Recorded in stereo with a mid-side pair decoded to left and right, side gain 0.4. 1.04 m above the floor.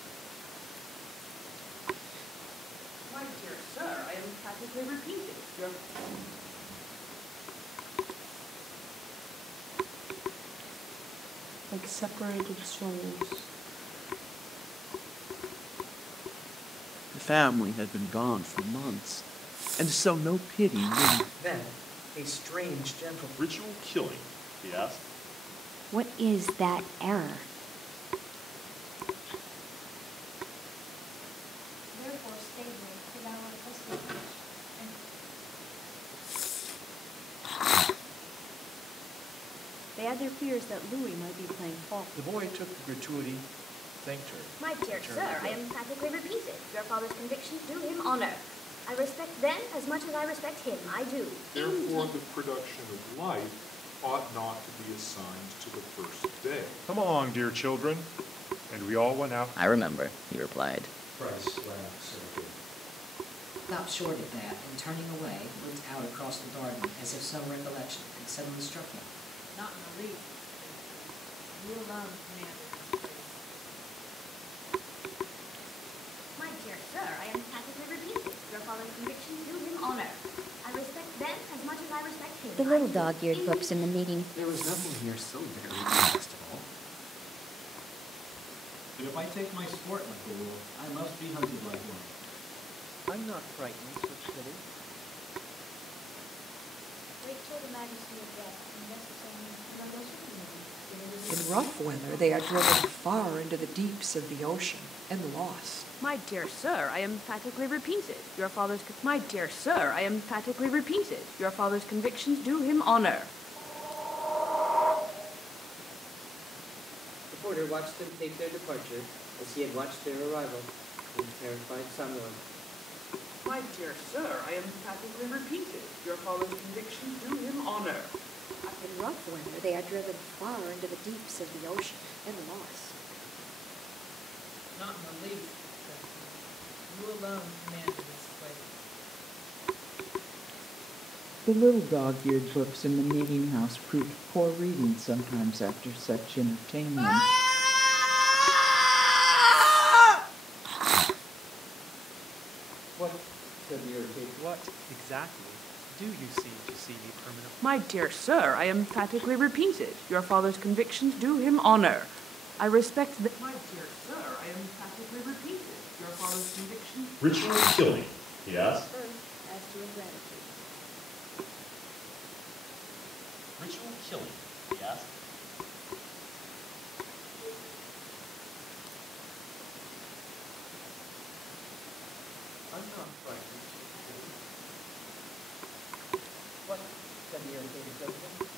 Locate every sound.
3.1 s a woman speaking: 20° left, 8 m; by 5.7 s 35° left, 5 m
5.8 s a gunshot: 65° right, 1.5 m
11.7 s a woman speaking: 40° right, 1.1 m
17.1 s a woman speaking: 5° left, 0.6 m
21.4 s a man speaking: straight ahead, 3.5 m
23.4 s a man speaking: straight ahead, 1.9 m
25.9 s a woman speaking: 50° right, 0.8 m
31.9 s a woman speaking: 70° left, 6.5 m
33.9 s a whoosh: 5° left, 2.5 m
40.0 s a woman speaking: 5° right, 1.6 m
42.1 s a man speaking: 50° right, 1.5 m
44.6 s a woman speaking: 10° left, 3.5 m
51.5 s a man speaking: 55° left, 2.5 m
56.9 s a man speaking: 15° left, 1.3 m
59.6 s a man speaking: 10° left, 0.6 m
61.2 s a man speaking: 50° left, 8 m
63.7 s a man speaking: 40° left, 10 m
69.5 s a woman speaking: 40° left, 8.5 m
76.4 s a woman speaking: 45° left, 6.5 m
82.6 s a woman speaking: 15° right, 0.8 m
84.3 s a man speaking: 45° left, 3 m
89.0 s a man speaking: 35° left, 7.5 m
93.1 s a man speaking: straight ahead, 1.2 m
97.2 s a woman speaking: 40° left, 4 m
99.7 s a woman speaking: 65° left, 3.5 m
101.3 s a woman speaking: 50° right, 1.5 m
106.0 s a woman speaking: 30° left, 0.5 m
109.0 s a woman speaking: 40° left, 1.1 m
113.6 s a whoosh: straight ahead, 3 m
117.3 s a man speaking: 20° left, 3.5 m
123.4 s a woman speaking: 20° left, 5 m
128.8 s a woman speaking: 45° right, 1.7 m
134.8 s a woman speaking: 15° left, 6 m
141.5 s a woman speaking: 15° right, 0.9 m
147.0 s a shout: 20° left, 3 m
153.0 s a man speaking: 30° left, 5.5 m
154.4 s a man speaking: 60° right, 0.9 m
157.6 s a woman speaking: 60° right, 0.7 m
163.4 s a woman speaking: 45° left, 7 m
167.2 s a man speaking: 50° left, 5 m
168.9 s a woman speaking: 25° left, 3 m
173.6 s a man speaking: 15° left, 6 m
177.4 s a cowbell: 15° left, 6 m
182.7 s a man speaking: 65° left, 7 m
186.7 s a man speaking: 15° left, 4 m